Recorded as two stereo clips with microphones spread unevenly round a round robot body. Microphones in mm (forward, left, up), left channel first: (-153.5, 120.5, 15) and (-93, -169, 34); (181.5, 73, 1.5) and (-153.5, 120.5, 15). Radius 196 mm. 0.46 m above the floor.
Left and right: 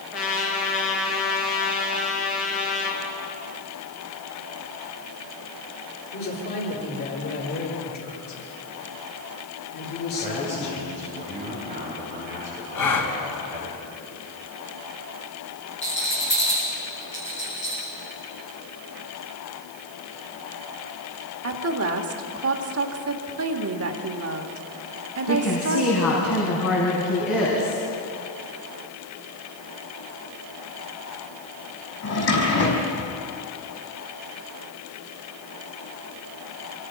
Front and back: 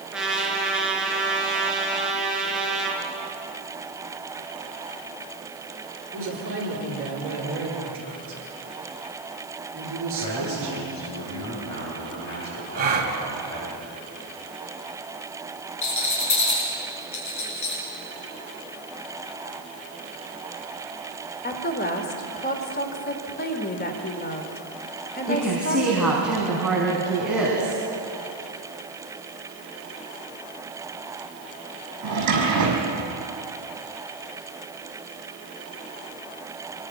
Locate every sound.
0.1 s a trumpet: 85° left, 5 m
6.1 s a man speaking: 120° left, 9.5 m
10.2 s a man speaking: 30° left, 9.5 m
12.8 s a gasp: 110° left, 3 m
15.8 s a rattle: 25° left, 7 m
21.4 s a woman speaking: 60° right, 1.6 m
25.3 s a woman speaking: 85° left, 4.5 m
32.0 s a drawer: 135° left, 5.5 m